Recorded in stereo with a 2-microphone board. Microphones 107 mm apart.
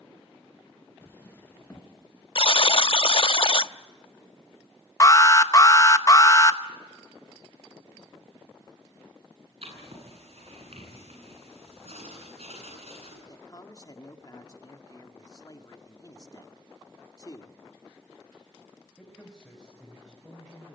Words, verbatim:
Congress had no power to interfere with slavery in any state. Two, it consists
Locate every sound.
1.0 s a drawer: 20° left (ahead or behind), 2.5 m
2.4 s a buzzer: 55° left (ahead or behind), 0.5 m
5.0 s an alarm: 30° left (ahead or behind), 1.0 m
9.6 s writing: 70° right (ahead or behind), 9.5 m
13.3 s a man speaking: 35° left (ahead or behind), 2.0 m
19.0 s a man speaking: centre (ahead or behind), 4 m